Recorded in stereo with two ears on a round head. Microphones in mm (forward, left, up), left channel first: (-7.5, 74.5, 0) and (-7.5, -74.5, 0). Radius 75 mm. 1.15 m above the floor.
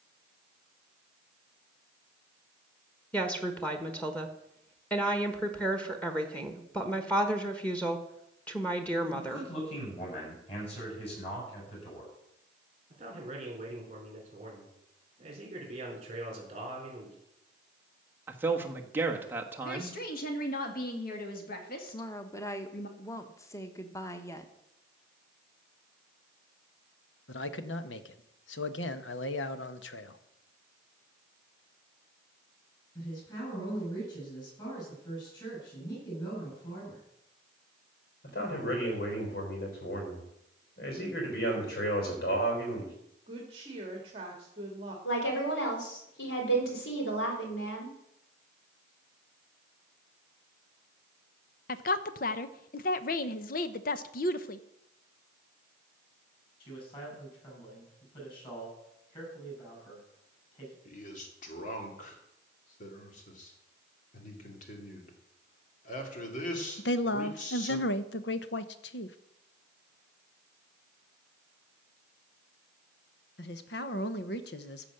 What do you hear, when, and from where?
3.1 s a woman speaking: 10° left (ahead or behind), 1.3 m
9.1 s a man speaking: 40° left (ahead or behind), 8.5 m
12.9 s a man speaking: 35° right (ahead or behind), 4 m
18.3 s a man speaking: 10° right (ahead or behind), 1.4 m
19.6 s a woman speaking: 60° left (ahead or behind), 2.5 m
21.9 s a woman speaking: 20° left (ahead or behind), 1.2 m
27.3 s a man speaking: 75° left (ahead or behind), 1.0 m
33.0 s a woman speaking: 25° left (ahead or behind), 6.5 m
38.2 s a man speaking: 60° left (ahead or behind), 4 m
43.3 s a woman speaking: 35° right (ahead or behind), 2 m
45.0 s a woman speaking: 80° left, 4 m
51.7 s a woman speaking: 55° left (ahead or behind), 0.7 m
56.6 s a man speaking: 35° left (ahead or behind), 8 m
60.9 s a man speaking: 45° left (ahead or behind), 2.5 m
66.8 s a woman speaking: 70° left (ahead or behind), 0.8 m
73.4 s a woman speaking: 70° left (ahead or behind), 1.0 m